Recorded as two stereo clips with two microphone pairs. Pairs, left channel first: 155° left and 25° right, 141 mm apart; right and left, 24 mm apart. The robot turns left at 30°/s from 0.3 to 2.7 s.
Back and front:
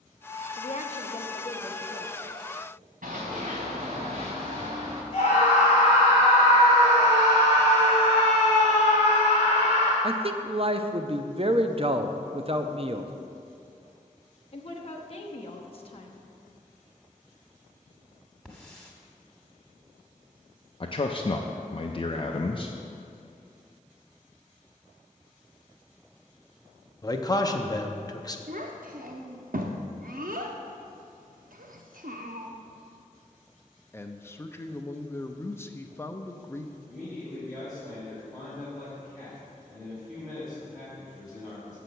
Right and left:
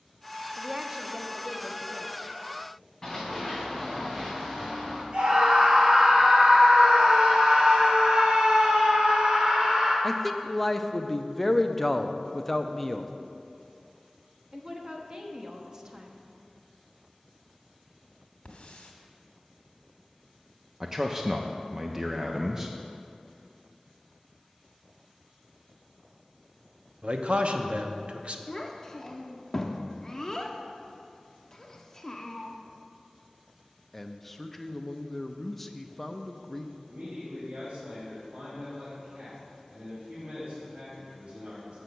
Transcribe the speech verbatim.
Reaction can never replicate. I think life would be very dull without meal. And what about daily all this time? I trust not, my dear Adams. I caution them to explore. And searching among their roots, he found a great... Immediately the Outslander climbed up like a cat, and in a few minutes the package was in our possession.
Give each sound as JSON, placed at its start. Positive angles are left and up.
{"t": 0.6, "sound": "a woman speaking", "azimuth_deg": 150, "distance_m": 0.8}
{"t": 3.0, "sound": "running footsteps", "azimuth_deg": -10, "distance_m": 3.0}
{"t": 5.1, "sound": "a scream", "azimuth_deg": 115, "distance_m": 2.5}
{"t": 10.0, "sound": "a man speaking", "azimuth_deg": -10, "distance_m": 0.5}
{"t": 14.5, "sound": "a woman speaking", "azimuth_deg": 130, "distance_m": 1.0}
{"t": 18.4, "sound": "a hiss", "azimuth_deg": -120, "distance_m": 1.4}
{"t": 20.8, "sound": "a man speaking", "azimuth_deg": 145, "distance_m": 0.5}
{"t": 27.0, "sound": "a man speaking", "azimuth_deg": 95, "distance_m": 0.7}
{"t": 28.5, "sound": "a child speaking", "azimuth_deg": -20, "distance_m": 0.6}
{"t": 33.9, "sound": "a man speaking", "azimuth_deg": -165, "distance_m": 0.5}
{"t": 36.9, "sound": "a man speaking", "azimuth_deg": 65, "distance_m": 3.5}